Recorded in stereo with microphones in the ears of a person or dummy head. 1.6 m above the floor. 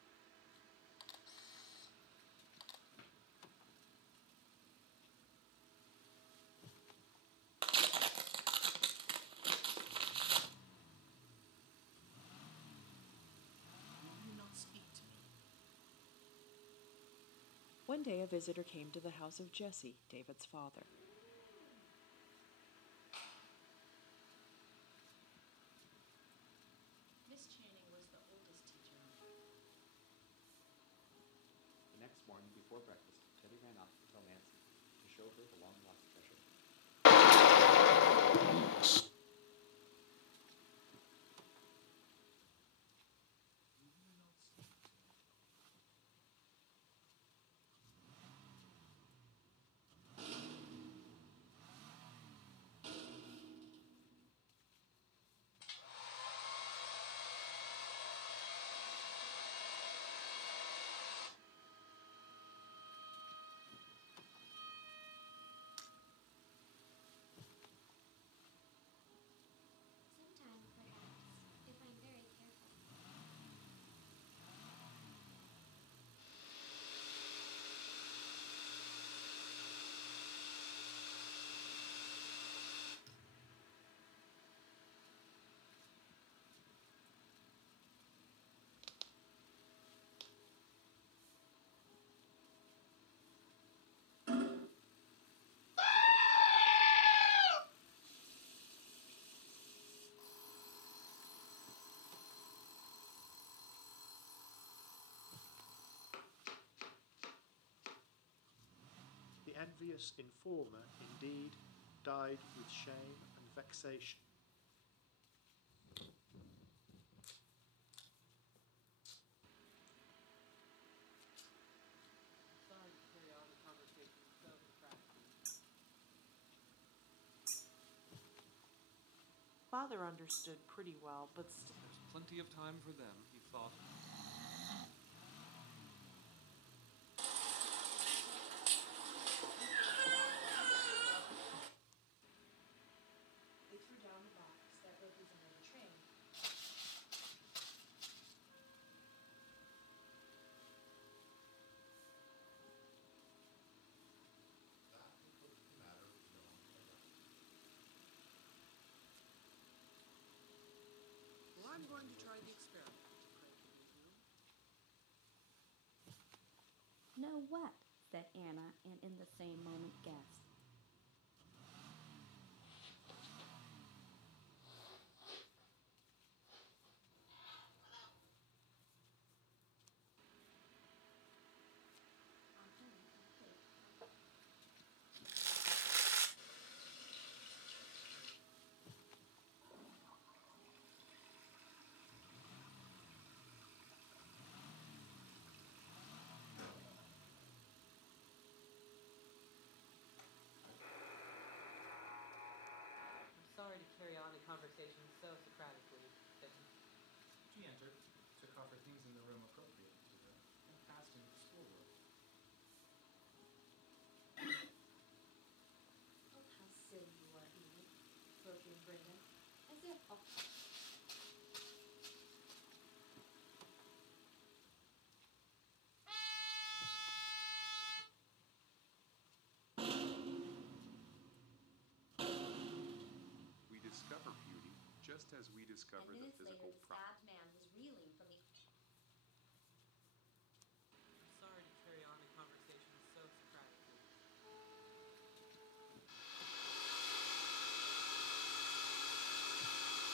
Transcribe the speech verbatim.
One day a visitor came to the house of Jesse, David's father. Miss Channing was the oldest teacher. The next morning before breakfast, Teddy ran off to tell Nancy to show her the long-lost treasure. The envious informer indeed died with shame and vexation. Sorry to carry on the conversation so distracting. Father understood pretty well, but still. There's plenty of time for them, he thought. I'm going to try the experiment. No what? Said Anna, and in the same moment gasped. Sorry to carry on the conversation so Socratically, said he. She entered, took off her things in the room appropriate to her, and passed into the schoolroom. Oh, how silly you are, Edith, broke in Brenda, as if... Oh. Discover beauty, just as we discover the physical problem. Sad man was reeling from the... I'm sorry to carry on the conversation so Socratically.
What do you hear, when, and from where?
1.0 s a camera shutter: 20° left (ahead or behind), 1.3 m
3.0 s a cupboard door: 80° left, 4.5 m
7.6 s tearing paper: 25° right (ahead or behind), 0.9 m
14.0 s a man speaking: 80° right, 3 m
17.9 s a woman speaking: 45° left (ahead or behind), 0.5 m
20.9 s a cat meowing: 60° left (ahead or behind), 4.5 m
23.1 s a clap: 40° left (ahead or behind), 7 m
27.3 s a woman speaking: 65° right (ahead or behind), 3 m
29.2 s a piano: 85° left, 5.5 m
31.9 s a man speaking: 45° left (ahead or behind), 1.7 m
37.0 s a drill: 65° left (ahead or behind), 0.7 m
43.7 s a man speaking: 50° left (ahead or behind), 6.5 m
50.2 s a rattle: 40° right (ahead or behind), 1.4 m
55.6 s a hair dryer: 55° left (ahead or behind), 2.5 m
61.4 s a violin: 20° right (ahead or behind), 1.2 m
65.8 s breaking glass: 30° right (ahead or behind), 2 m
70.1 s a woman speaking: 50° right (ahead or behind), 3.5 m
76.2 s a hair dryer: 55° left (ahead or behind), 2.5 m
83.1 s a thud: 45° right (ahead or behind), 7.5 m
88.8 s a crack: 35° right (ahead or behind), 0.6 m
94.3 s hammering: 45° right (ahead or behind), 1.5 m
95.8 s a scream: 35° left (ahead or behind), 1.1 m
97.7 s a running tap: 10° left (ahead or behind), 8.5 m
100.2 s an alarm clock: 15° left (ahead or behind), 2.5 m
106.1 s chopping: 45° left (ahead or behind), 1.7 m
109.5 s a man speaking: 75° left (ahead or behind), 1.0 m
115.7 s chewing: 70° left (ahead or behind), 1.9 m
122.5 s a man speaking: 20° right (ahead or behind), 1.5 m
125.5 s hammering: 10° right (ahead or behind), 1.1 m
129.7 s a woman speaking: 5° right (ahead or behind), 1.1 m
131.8 s a man speaking: 60° right (ahead or behind), 0.9 m
133.8 s snoring: 65° right (ahead or behind), 0.6 m
137.2 s a baby crying: 40° right (ahead or behind), 1.2 m
143.7 s a woman speaking: 40° left (ahead or behind), 7.5 m
146.3 s crumpling: 20° left (ahead or behind), 9 m
148.5 s a flute: 45° right (ahead or behind), 4 m
154.9 s a man speaking: 50° left (ahead or behind), 7 m
161.6 s a woman speaking: 85° right, 1.0 m
167.2 s a woman speaking: 65° right (ahead or behind), 0.6 m
172.6 s footsteps: 35° left (ahead or behind), 2.5 m; by 177.0 s 10° left (ahead or behind), 4.5 m
177.1 s a bird: 25° left (ahead or behind), 8.5 m
182.6 s a woman speaking: 55° right (ahead or behind), 2.5 m
184.0 s crumpling: 15° right (ahead or behind), 1.5 m
186.4 s a running tap: 45° left (ahead or behind), 5 m
189.6 s a toilet flushing: 15° right (ahead or behind), 2.5 m
196.6 s a door slam: 80° left, 6 m
200.8 s a buzzer: 25° left (ahead or behind), 6 m
203.4 s a man speaking: 25° left (ahead or behind), 2 m
207.5 s a man speaking: 55° right (ahead or behind), 2.5 m
214.4 s a guitar: 45° left (ahead or behind), 1.6 m
216.3 s a woman speaking: 5° left (ahead or behind), 6 m
220.2 s crumpling: 20° left (ahead or behind), 7.5 m
226.1 s a trumpet: 10° right (ahead or behind), 4 m
229.8 s a rattle: 25° right (ahead or behind), 0.6 m
233.7 s a man speaking: 50° right (ahead or behind), 0.9 m
236.0 s a woman speaking: 70° left (ahead or behind), 3 m
238.5 s a clink: 10° left (ahead or behind), 9 m
241.2 s a man speaking: 70° right (ahead or behind), 1.8 m
244.4 s a flute: 25° left (ahead or behind), 2 m
246.1 s a hair dryer: 75° left (ahead or behind), 6.5 m